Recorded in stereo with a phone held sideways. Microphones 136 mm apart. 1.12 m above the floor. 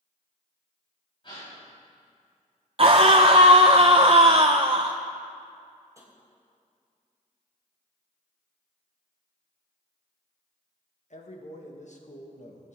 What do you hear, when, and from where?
1.2 s a gasp: 35° left (ahead or behind), 5 m
2.8 s a scream: 40° right (ahead or behind), 0.5 m
6.0 s tapping: 20° right (ahead or behind), 2.5 m
11.1 s a man speaking: 60° left (ahead or behind), 1.5 m